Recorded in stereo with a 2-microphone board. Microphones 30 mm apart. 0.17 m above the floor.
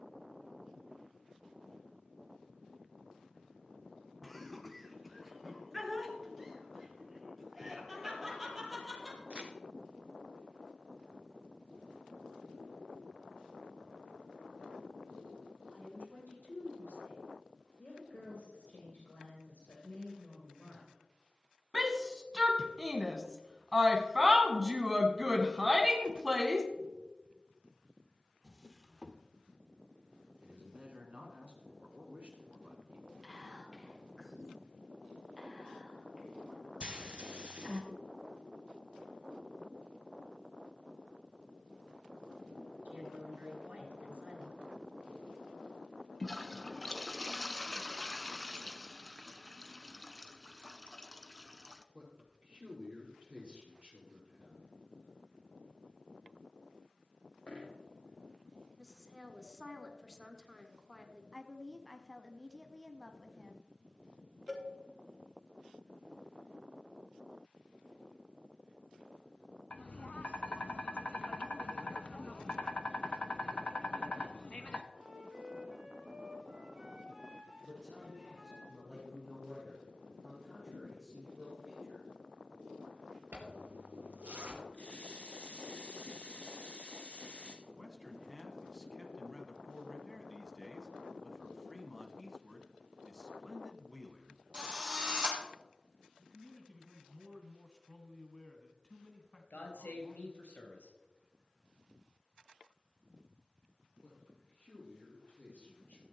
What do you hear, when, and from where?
4.2 s laughter: 5° left (ahead or behind), 1.1 m; by 9.2 s 10° right (ahead or behind), 5 m
9.3 s crumpling: 55° right (ahead or behind), 1.4 m
15.7 s a woman speaking: 60° left (ahead or behind), 6.5 m
17.8 s a woman speaking: 65° left (ahead or behind), 3 m
21.7 s a shout: 20° right (ahead or behind), 1.0 m
28.4 s a drawer: 20° right (ahead or behind), 1.0 m
30.4 s a man speaking: 40° right (ahead or behind), 2 m
33.2 s whispering: 10° right (ahead or behind), 5 m
36.8 s frying: 40° right (ahead or behind), 2 m
42.9 s a woman speaking: 55° right (ahead or behind), 3 m
46.2 s a toilet flushing: 25° left (ahead or behind), 0.6 m
51.9 s a man speaking: 35° right (ahead or behind), 5 m
57.5 s a dropped coin: 30° left (ahead or behind), 5.5 m
58.8 s a woman speaking: 5° right (ahead or behind), 1.2 m
61.3 s a woman speaking: 10° left (ahead or behind), 1.1 m
64.5 s a cowbell: 10° right (ahead or behind), 5.5 m
69.7 s tapping: 45° left (ahead or behind), 0.7 m
74.9 s a flute: 25° right (ahead or behind), 4 m
77.6 s a man speaking: 15° right (ahead or behind), 4 m
83.3 s a zipper: 75° right (ahead or behind), 1.9 m
84.7 s a running tap: 50° left (ahead or behind), 1.7 m
87.7 s a man speaking: 10° left (ahead or behind), 1.1 m
94.5 s a drill: 35° right (ahead or behind), 3 m
96.2 s a man speaking: 30° left (ahead or behind), 1.8 m
99.5 s a man speaking: 70° left (ahead or behind), 3 m
104.0 s a man speaking: 50° left (ahead or behind), 5.5 m